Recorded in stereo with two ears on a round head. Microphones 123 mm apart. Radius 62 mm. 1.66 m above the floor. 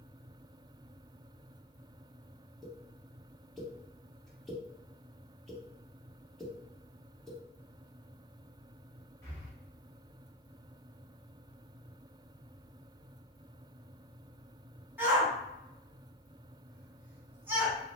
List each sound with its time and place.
2.6 s a pop: 5° left (ahead or behind), 1.0 m
9.2 s breathing: 20° left (ahead or behind), 1.2 m
15.0 s a shout: 15° right (ahead or behind), 1.5 m